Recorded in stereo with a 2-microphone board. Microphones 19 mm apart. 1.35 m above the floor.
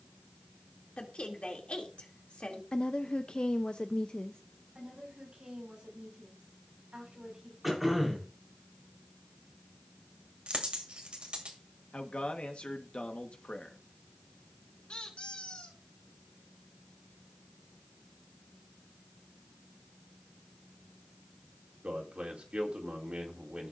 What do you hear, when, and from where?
1.0 s a woman speaking: 80° left, 2.5 m
2.7 s a woman speaking: 60° left (ahead or behind), 0.6 m
4.8 s a woman speaking: 60° right (ahead or behind), 5 m
7.6 s throat clearing: 10° right (ahead or behind), 3.5 m
10.5 s a dropped coin: 65° right (ahead or behind), 2 m
11.9 s a man speaking: 80° left, 1.3 m
14.9 s a squeak: 65° left (ahead or behind), 3 m
21.8 s a man speaking: 80° right, 2.5 m